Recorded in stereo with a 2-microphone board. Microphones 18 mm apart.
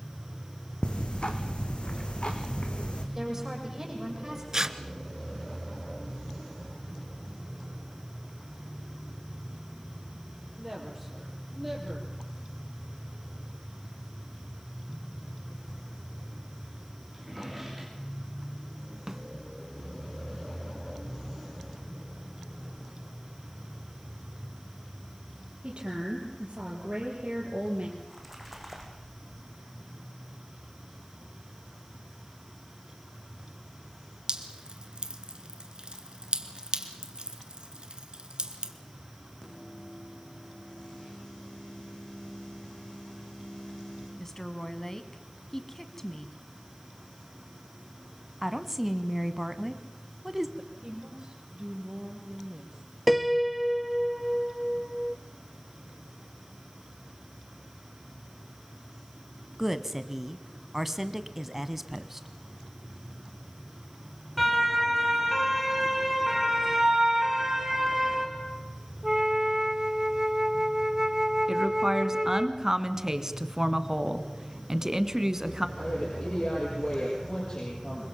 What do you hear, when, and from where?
0.8 s ticking: 70° left (ahead or behind), 2.5 m
3.1 s a woman speaking: 25° right (ahead or behind), 6 m
4.5 s tearing paper: 30° right (ahead or behind), 0.8 m
10.6 s a woman speaking: 10° right (ahead or behind), 4.5 m
17.1 s a drawer: centre (ahead or behind), 8 m
19.1 s a snare drum: 30° right (ahead or behind), 1.1 m
25.6 s a woman speaking: 70° right (ahead or behind), 4.5 m
28.0 s a splash: 5° right (ahead or behind), 3.5 m
34.3 s dripping: 50° right (ahead or behind), 1.6 m
39.4 s a microwave: 65° left (ahead or behind), 7 m
44.2 s a woman speaking: 20° left (ahead or behind), 1.3 m
48.4 s a woman speaking: 10° right (ahead or behind), 1.1 m
50.6 s a woman speaking: 40° right (ahead or behind), 5.5 m
53.1 s a piano: 5° right (ahead or behind), 0.6 m
59.6 s a woman speaking: 10° right (ahead or behind), 1.1 m
64.4 s a siren: 5° left (ahead or behind), 4.5 m; by 68.3 s 20° right (ahead or behind), 3 m
69.0 s a flute: 30° right (ahead or behind), 0.7 m
71.5 s a woman speaking: 25° right (ahead or behind), 1.3 m
75.8 s a woman speaking: 50° left (ahead or behind), 6.5 m